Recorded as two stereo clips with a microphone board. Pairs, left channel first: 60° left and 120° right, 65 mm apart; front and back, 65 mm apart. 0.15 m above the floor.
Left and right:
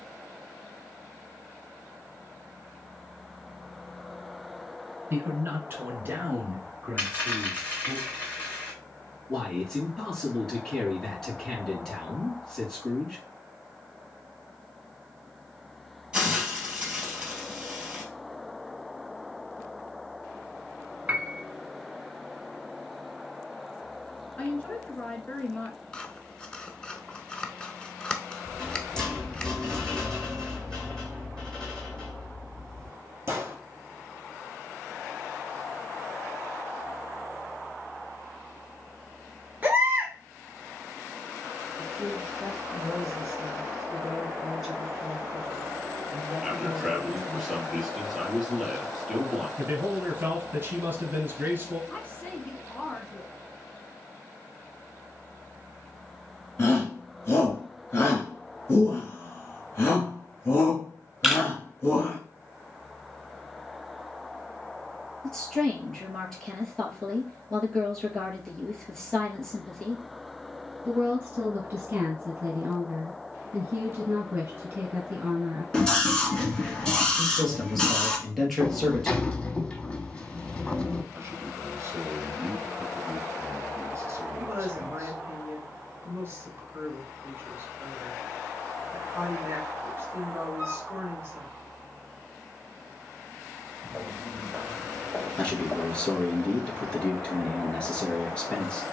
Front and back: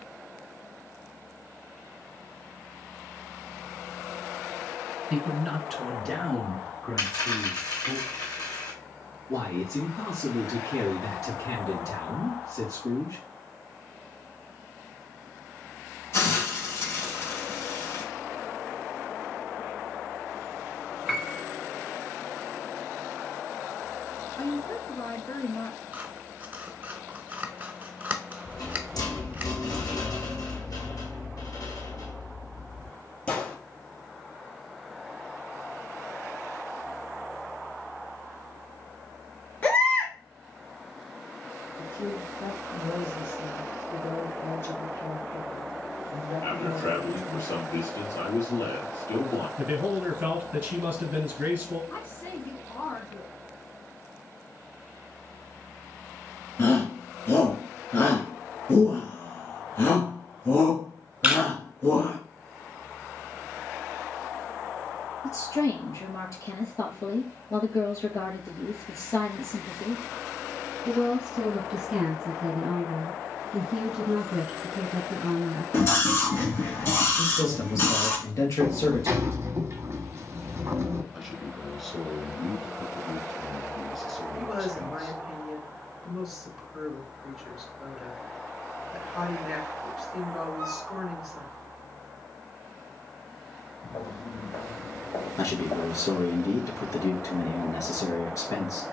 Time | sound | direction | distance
5.1 | a man speaking | 105° right | 1.6 m
7.0 | a dropped coin | 5° right | 2.5 m
9.3 | a man speaking | 25° right | 3 m
16.1 | a hiss | 45° right | 2.5 m
21.1 | a piano | 90° right | 0.7 m
24.4 | a woman speaking | straight ahead | 1.4 m
25.9 | scissors | 130° left | 0.8 m
28.4 | a rattle | 20° right | 2.5 m
33.3 | a gunshot | 70° right | 1.6 m
39.6 | a baby crying | 65° right | 1.4 m
41.8 | a woman speaking | 35° right | 2 m
46.4 | a man speaking | 30° right | 2.5 m
49.6 | a man speaking | 135° right | 1.3 m
51.9 | a woman speaking | 15° left | 1.7 m
56.6 | a shout | 35° left | 2 m
61.2 | a camera shutter | 160° left | 1.2 m
65.2 | a woman speaking | 20° right | 2.5 m
70.8 | a woman speaking | 115° right | 1.6 m
75.7 | a scream | 10° right | 1.9 m
77.2 | a man speaking | 30° right | 2.5 m
78.6 | a sliding door | 130° left | 0.9 m
81.1 | a man speaking | 90° right | 1.8 m
84.4 | a woman speaking | 90° right | 2 m
90.6 | a flute | 45° left | 1.1 m
93.8 | footsteps | 35° right | 2.5 m
95.4 | a man speaking | 10° right | 1.8 m